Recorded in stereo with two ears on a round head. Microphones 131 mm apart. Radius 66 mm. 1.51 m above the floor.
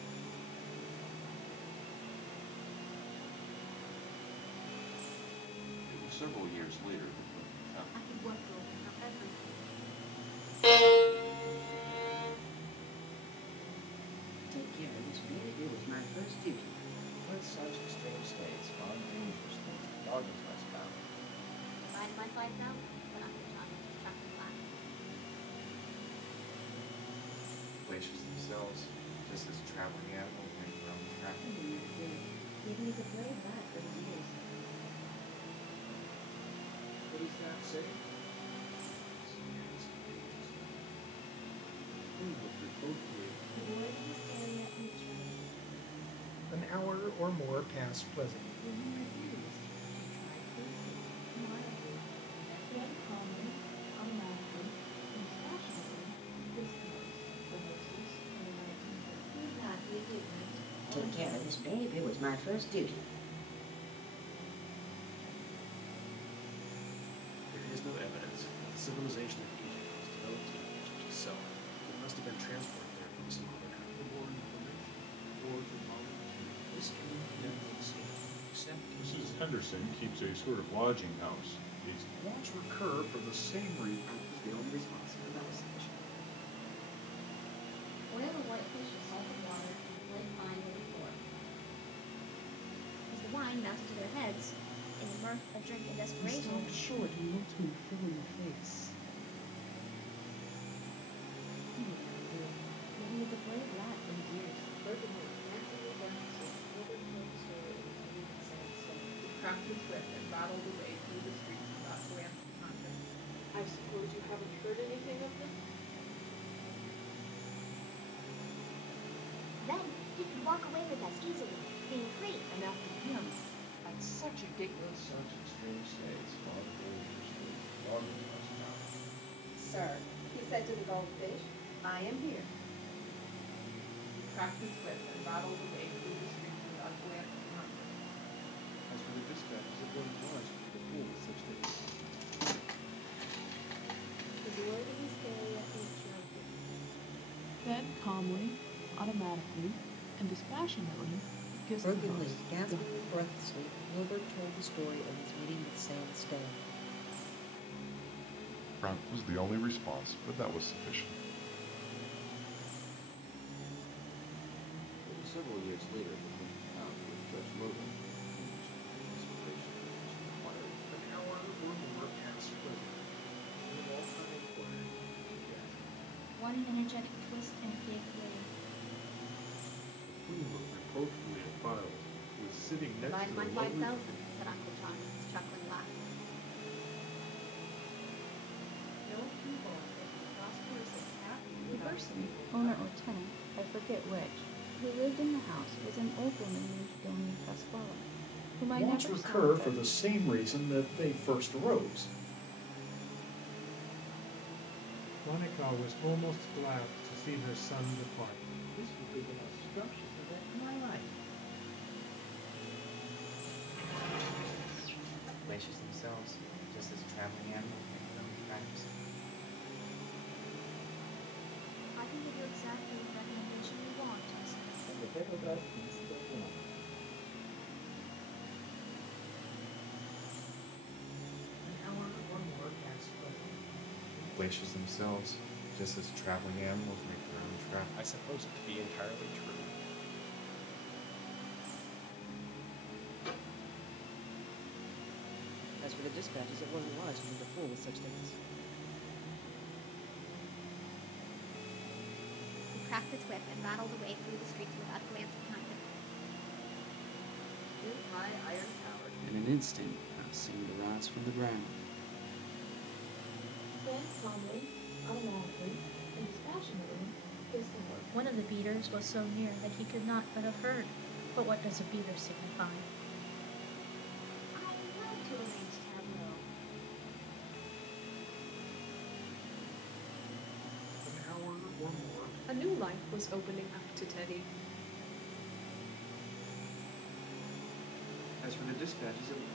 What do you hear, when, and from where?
5.9 s a man speaking: 20° left (ahead or behind), 2.5 m
7.9 s a woman speaking: 20° left (ahead or behind), 3 m
10.6 s a violin: 40° left (ahead or behind), 1.5 m
14.4 s a woman speaking: 65° left (ahead or behind), 3.5 m
17.3 s a man speaking: 20° left (ahead or behind), 6.5 m
21.8 s a woman speaking: 45° left (ahead or behind), 7 m
27.9 s a man speaking: 20° left (ahead or behind), 5 m
31.4 s a woman speaking: 50° left (ahead or behind), 7 m
37.1 s a man speaking: 55° left (ahead or behind), 3.5 m
42.0 s a man speaking: 40° left (ahead or behind), 4 m
43.5 s a woman speaking: 45° left (ahead or behind), 1.9 m
46.5 s a man speaking: 35° left (ahead or behind), 0.8 m
48.6 s a woman speaking: 75° left (ahead or behind), 0.8 m
52.7 s a woman speaking: 20° left (ahead or behind), 3 m
59.3 s a woman speaking: 50° left (ahead or behind), 5 m
60.9 s a woman speaking: 10° left (ahead or behind), 3 m
67.5 s a man speaking: 5° left (ahead or behind), 2 m
74.0 s a man speaking: 55° left (ahead or behind), 2 m
76.7 s a man speaking: 50° left (ahead or behind), 5 m
79.0 s a man speaking: 35° left (ahead or behind), 1.9 m
82.1 s a man speaking: 50° left (ahead or behind), 6 m
84.1 s a man speaking: 25° left (ahead or behind), 6.5 m
88.1 s a woman speaking: 35° left (ahead or behind), 3.5 m
93.1 s a woman speaking: 55° left (ahead or behind), 2.5 m
96.2 s a woman speaking: 50° left (ahead or behind), 1.3 m
101.8 s a woman speaking: 15° left (ahead or behind), 1.4 m
104.8 s a woman speaking: 45° left (ahead or behind), 5 m
109.2 s a woman speaking: 45° left (ahead or behind), 3 m
113.5 s a woman speaking: 50° left (ahead or behind), 4.5 m
119.6 s a woman speaking: 5° right (ahead or behind), 1.8 m
122.5 s a woman speaking: 5° left (ahead or behind), 1.9 m
124.8 s a man speaking: 50° left (ahead or behind), 2.5 m
129.6 s a woman speaking: 35° left (ahead or behind), 7.5 m
134.2 s a woman speaking: 15° left (ahead or behind), 3.5 m
138.9 s a man speaking: 75° left (ahead or behind), 1.4 m
141.6 s a crack: 20° left (ahead or behind), 2 m
144.4 s a woman speaking: 25° left (ahead or behind), 6.5 m
147.7 s a woman speaking: 5° left (ahead or behind), 0.8 m
151.8 s a woman speaking: 40° left (ahead or behind), 1.0 m
158.8 s a man speaking: 10° left (ahead or behind), 0.7 m
165.0 s a man speaking: 40° left (ahead or behind), 3 m
170.9 s a man speaking: 60° left (ahead or behind), 3 m
176.4 s a woman speaking: 40° left (ahead or behind), 2 m
180.1 s a man speaking: 10° right (ahead or behind), 2 m
183.0 s a woman speaking: 20° right (ahead or behind), 1.6 m
189.0 s a woman speaking: 40° left (ahead or behind), 6 m
191.7 s a woman speaking: 20° right (ahead or behind), 0.5 m
198.7 s a man speaking: 40° left (ahead or behind), 4 m
205.2 s a man speaking: 75° left (ahead or behind), 0.8 m
208.8 s a man speaking: 50° left (ahead or behind), 1.3 m
213.4 s a sliding door: 20° left (ahead or behind), 3 m
215.5 s a man speaking: 35° left (ahead or behind), 3 m
222.0 s a woman speaking: 80° left, 1.5 m
224.9 s a man speaking: 50° left (ahead or behind), 7.5 m
231.6 s a man speaking: 40° left (ahead or behind), 5.5 m
234.4 s a man speaking: 50° left (ahead or behind), 1.8 m
238.0 s a man speaking: 5° right (ahead or behind), 0.6 m
243.2 s a microwave: 75° left (ahead or behind), 1.8 m
245.8 s a man speaking: 30° right (ahead or behind), 0.5 m
252.7 s a woman speaking: centre (ahead or behind), 1.1 m
257.8 s a man speaking: 15° left (ahead or behind), 3 m
259.2 s a man speaking: 70° right (ahead or behind), 0.7 m
263.9 s a woman speaking: 30° left (ahead or behind), 6 m
268.1 s a woman speaking: 75° right (ahead or behind), 0.8 m
274.5 s a woman speaking: 45° left (ahead or behind), 7.5 m
281.0 s a man speaking: 20° left (ahead or behind), 5 m
282.5 s a woman speaking: 10° right (ahead or behind), 1.8 m
288.4 s a man speaking: 10° left (ahead or behind), 3.5 m